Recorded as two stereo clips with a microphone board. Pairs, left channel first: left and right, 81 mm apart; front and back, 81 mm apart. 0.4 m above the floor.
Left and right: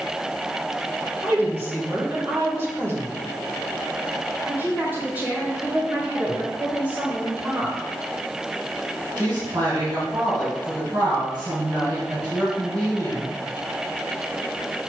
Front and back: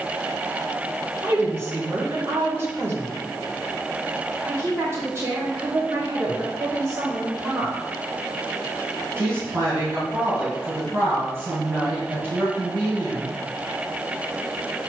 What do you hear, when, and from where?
1.2 s a woman speaking: 135° right, 1.7 m
4.5 s a woman speaking: 145° right, 1.8 m
9.2 s a woman speaking: 120° right, 2.5 m